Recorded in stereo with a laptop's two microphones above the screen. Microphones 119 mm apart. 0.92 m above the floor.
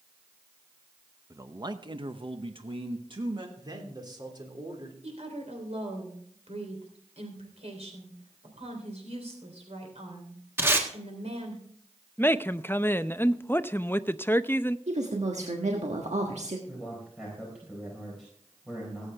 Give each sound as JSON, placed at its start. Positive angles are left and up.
{"t": 1.3, "sound": "a man speaking", "side_deg": -25, "distance_m": 1.0}
{"t": 3.6, "sound": "a man speaking", "side_deg": -35, "distance_m": 3.5}
{"t": 5.0, "sound": "a woman speaking", "side_deg": -60, "distance_m": 3.0}
{"t": 10.6, "sound": "tape being pulled", "side_deg": -20, "distance_m": 1.5}
{"t": 12.2, "sound": "a woman speaking", "side_deg": 20, "distance_m": 0.6}
{"t": 14.9, "sound": "a woman speaking", "side_deg": -70, "distance_m": 1.4}
{"t": 16.7, "sound": "a man speaking", "side_deg": -5, "distance_m": 4.5}